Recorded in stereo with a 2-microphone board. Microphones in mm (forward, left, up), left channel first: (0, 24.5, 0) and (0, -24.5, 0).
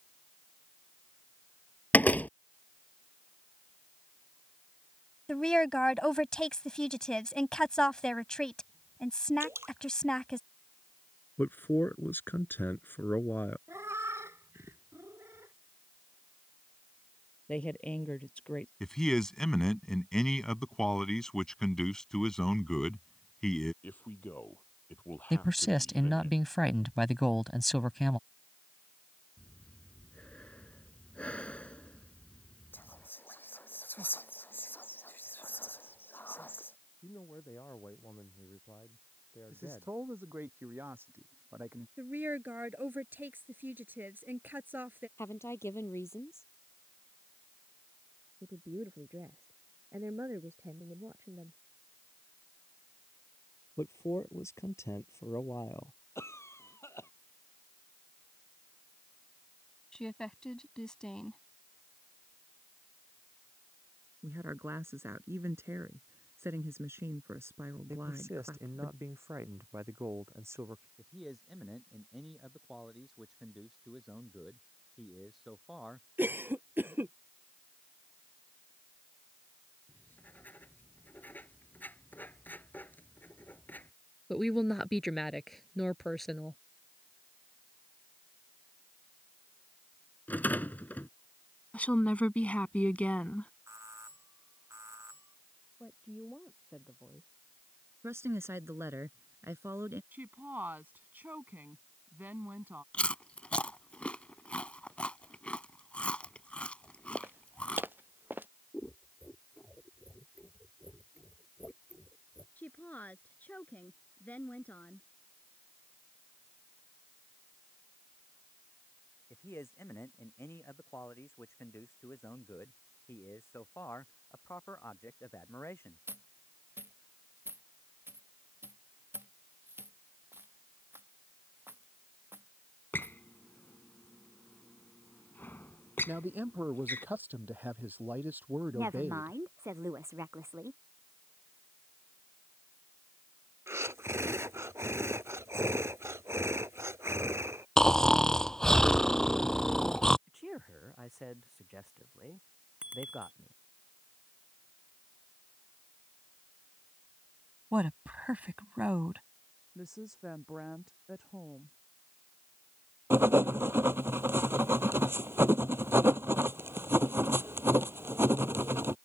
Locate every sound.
1.9 s a door slam: 35° left (ahead or behind)
5.3 s a woman speaking: 15° left (ahead or behind)
9.4 s dripping: 60° right (ahead or behind)
11.4 s a man speaking: 45° left (ahead or behind)
13.7 s a cat meowing: 65° right (ahead or behind)
17.5 s a woman speaking: 25° left (ahead or behind)
18.8 s a man speaking: 10° left (ahead or behind)
23.8 s a man speaking: 35° left (ahead or behind)
25.3 s a man speaking: 5° left (ahead or behind)
29.4 s breathing: 25° left (ahead or behind)
32.7 s whispering: 45° left (ahead or behind)
37.0 s a man speaking: 75° left (ahead or behind)
39.5 s a man speaking: 50° right (ahead or behind)
42.0 s a woman speaking: 40° right (ahead or behind)
45.2 s a woman speaking: 65° left (ahead or behind)
48.4 s a woman speaking: 65° right (ahead or behind)
53.8 s a man speaking: 75° left (ahead or behind)
56.1 s a cough: 70° left (ahead or behind)
59.9 s a woman speaking: 15° left (ahead or behind)
64.2 s a woman speaking: 65° right (ahead or behind)
67.9 s a man speaking: 65° right (ahead or behind)
71.0 s a man speaking: centre (ahead or behind)
76.2 s a cough: 50° right (ahead or behind)
79.9 s writing: 35° left (ahead or behind)
84.3 s a woman speaking: 5° left (ahead or behind)
90.3 s a rattle: 40° left (ahead or behind)
91.7 s a woman speaking: 30° left (ahead or behind)
93.7 s a doorbell: 80° right
95.8 s a woman speaking: 20° left (ahead or behind)
98.0 s a woman speaking: 65° right (ahead or behind)
100.1 s a woman speaking: 40° right (ahead or behind)
102.9 s chewing: 25° left (ahead or behind)
107.2 s footsteps: 45° right (ahead or behind); by 108.5 s 40° right (ahead or behind)
108.7 s scissors: 25° left (ahead or behind)
112.6 s a woman speaking: 35° left (ahead or behind)
119.3 s a man speaking: 60° left (ahead or behind)
126.1 s a dropped coin: 55° right (ahead or behind)
132.9 s a squeak: 50° left (ahead or behind)
136.1 s a man speaking: 40° right (ahead or behind)
138.8 s a woman speaking: 75° right (ahead or behind)
143.7 s breathing: 75° right (ahead or behind)
147.8 s snoring: 10° left (ahead or behind)
150.3 s a man speaking: centre (ahead or behind)
152.8 s a bicycle bell: 25° right (ahead or behind)
157.7 s a woman speaking: 30° right (ahead or behind)
159.8 s a woman speaking: 10° right (ahead or behind)
163.1 s writing: 55° right (ahead or behind)